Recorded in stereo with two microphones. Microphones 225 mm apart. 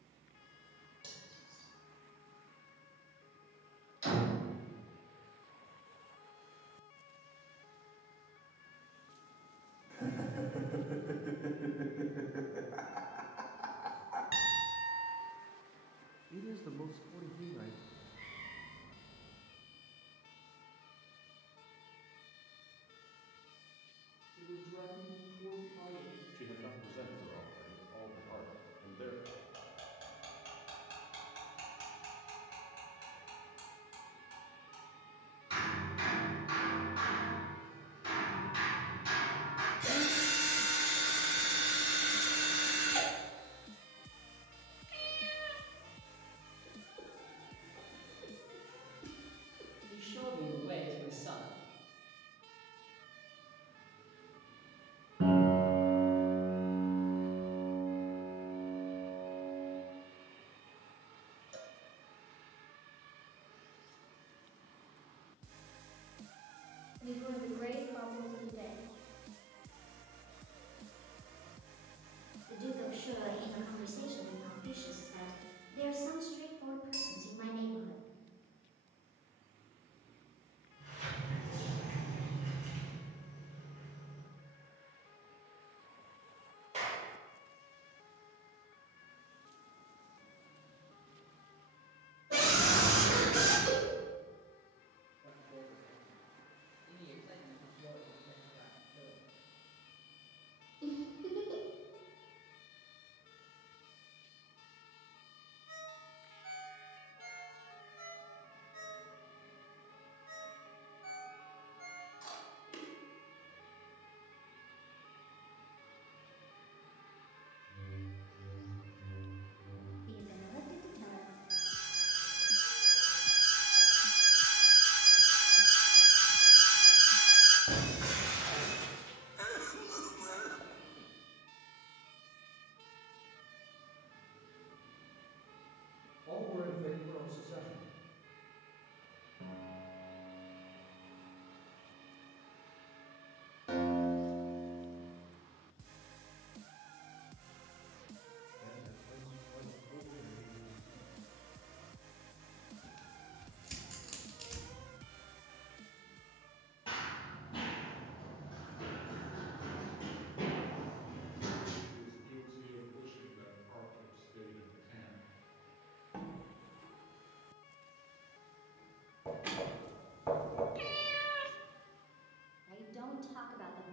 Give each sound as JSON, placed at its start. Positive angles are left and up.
{"t": 1.0, "sound": "cutlery clinking", "side_deg": -20, "distance_m": 2.0}
{"t": 4.0, "sound": "a door slam", "side_deg": -70, "distance_m": 3.0}
{"t": 9.9, "sound": "laughter", "side_deg": -10, "distance_m": 1.1}
{"t": 14.3, "sound": "a piano", "side_deg": -70, "distance_m": 1.3}
{"t": 16.3, "sound": "a man speaking", "side_deg": -5, "distance_m": 0.6}
{"t": 17.8, "sound": "a cat meowing", "side_deg": -75, "distance_m": 1.0}
{"t": 24.4, "sound": "a woman speaking", "side_deg": -45, "distance_m": 2.0}
{"t": 26.4, "sound": "a man speaking", "side_deg": 30, "distance_m": 1.1}
{"t": 29.2, "sound": "cutlery clinking", "side_deg": -80, "distance_m": 3.0}
{"t": 35.5, "sound": "hammering", "side_deg": -25, "distance_m": 3.0}
{"t": 39.8, "sound": "a drill", "side_deg": 30, "distance_m": 1.4}
{"t": 44.9, "sound": "a cat meowing", "side_deg": 45, "distance_m": 0.8}
{"t": 46.6, "sound": "a whoosh", "side_deg": 10, "distance_m": 1.3}
{"t": 49.9, "sound": "a man speaking", "side_deg": -30, "distance_m": 1.9}
{"t": 55.2, "sound": "a piano", "side_deg": -75, "distance_m": 1.8}
{"t": 61.5, "sound": "a cowbell", "side_deg": -55, "distance_m": 0.6}
{"t": 67.0, "sound": "a woman speaking", "side_deg": -10, "distance_m": 2.5}
{"t": 72.5, "sound": "a woman speaking", "side_deg": -70, "distance_m": 1.8}
{"t": 76.9, "sound": "a bell", "side_deg": -45, "distance_m": 2.0}
{"t": 80.8, "sound": "a sliding door", "side_deg": -35, "distance_m": 2.5}
{"t": 86.7, "sound": "a clap", "side_deg": -30, "distance_m": 2.5}
{"t": 92.3, "sound": "a scream", "side_deg": -60, "distance_m": 2.5}
{"t": 93.7, "sound": "a cowbell", "side_deg": -5, "distance_m": 1.4}
{"t": 95.2, "sound": "a man speaking", "side_deg": -30, "distance_m": 3.5}
{"t": 100.8, "sound": "a giggle", "side_deg": -20, "distance_m": 3.0}
{"t": 105.7, "sound": "a ringtone", "side_deg": -65, "distance_m": 1.4}
{"t": 112.2, "sound": "chewing", "side_deg": 35, "distance_m": 1.4}
{"t": 117.7, "sound": "a whoosh", "side_deg": -80, "distance_m": 3.0}
{"t": 120.1, "sound": "a woman speaking", "side_deg": 35, "distance_m": 1.3}
{"t": 121.5, "sound": "an alarm", "side_deg": -70, "distance_m": 1.6}
{"t": 127.7, "sound": "breaking glass", "side_deg": -15, "distance_m": 2.5}
{"t": 129.4, "sound": "a cough", "side_deg": 10, "distance_m": 0.6}
{"t": 136.3, "sound": "a man speaking", "side_deg": -65, "distance_m": 2.0}
{"t": 139.4, "sound": "a piano", "side_deg": -80, "distance_m": 1.1}
{"t": 143.7, "sound": "a guitar", "side_deg": 30, "distance_m": 2.0}
{"t": 148.6, "sound": "a man speaking", "side_deg": 55, "distance_m": 1.0}
{"t": 152.8, "sound": "tearing paper", "side_deg": 0, "distance_m": 1.3}
{"t": 156.9, "sound": "running footsteps", "side_deg": 25, "distance_m": 1.0}
{"t": 161.9, "sound": "a man speaking", "side_deg": -25, "distance_m": 3.0}
{"t": 166.1, "sound": "a door slam", "side_deg": -10, "distance_m": 1.3}
{"t": 169.2, "sound": "knocking", "side_deg": 10, "distance_m": 1.7}
{"t": 170.8, "sound": "a cat meowing", "side_deg": 5, "distance_m": 0.6}
{"t": 172.7, "sound": "a woman speaking", "side_deg": 0, "distance_m": 1.6}